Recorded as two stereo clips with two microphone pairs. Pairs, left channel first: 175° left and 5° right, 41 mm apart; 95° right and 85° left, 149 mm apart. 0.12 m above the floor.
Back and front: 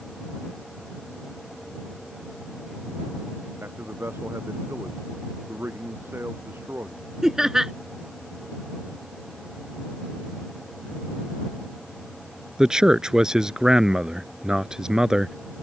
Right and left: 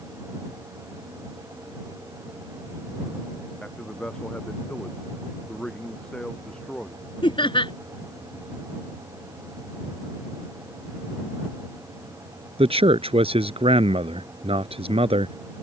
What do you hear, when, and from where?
3.6 s a man speaking: 10° right
7.2 s laughter: 70° right
12.6 s a man speaking: 60° left